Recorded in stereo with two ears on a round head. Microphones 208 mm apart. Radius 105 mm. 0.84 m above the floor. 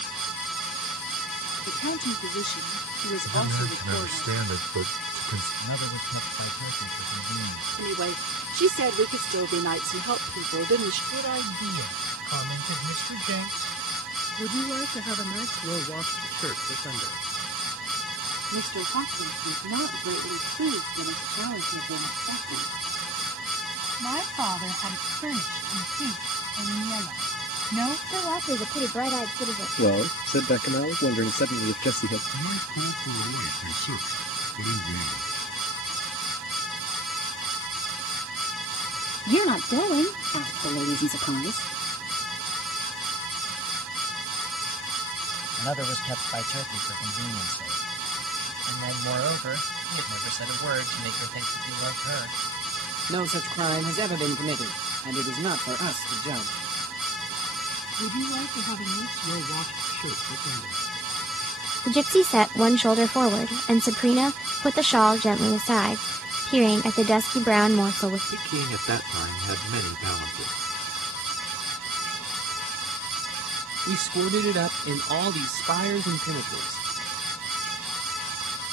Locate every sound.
1.7 s a woman speaking: 45° left (ahead or behind)
3.2 s a man speaking: 70° right (ahead or behind)
5.6 s a man speaking: 70° left (ahead or behind)
7.8 s a woman speaking: 60° right (ahead or behind)
11.1 s a man speaking: 65° right (ahead or behind)
14.4 s a woman speaking: 10° left (ahead or behind)
18.5 s a woman speaking: 65° right (ahead or behind)
24.0 s a woman speaking: 10° right (ahead or behind)
28.1 s a woman speaking: 10° left (ahead or behind)
29.8 s a man speaking: 40° left (ahead or behind)
32.3 s a man speaking: 55° left (ahead or behind)
39.3 s a woman speaking: 25° left (ahead or behind)
45.6 s a man speaking: 10° left (ahead or behind)
48.7 s a man speaking: 60° right (ahead or behind)
53.1 s a man speaking: 20° right (ahead or behind)
58.0 s a woman speaking: 30° left (ahead or behind)
61.9 s a woman speaking: centre (ahead or behind)
68.3 s a man speaking: 60° right (ahead or behind)
73.9 s a man speaking: 45° right (ahead or behind)